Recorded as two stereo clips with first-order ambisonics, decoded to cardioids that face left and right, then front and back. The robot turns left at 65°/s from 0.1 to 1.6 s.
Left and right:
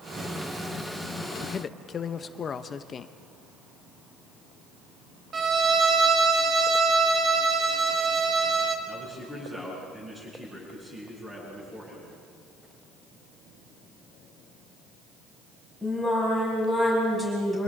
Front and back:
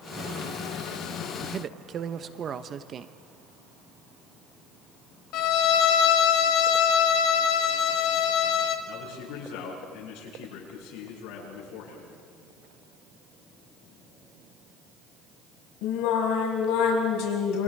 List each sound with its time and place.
1.4 s a man speaking: 150° left, 0.7 m; by 3.1 s 140° left, 0.7 m
5.3 s a violin: 25° right, 1.4 m
8.9 s a man speaking: 10° right, 8 m
15.8 s singing: 5° right, 6 m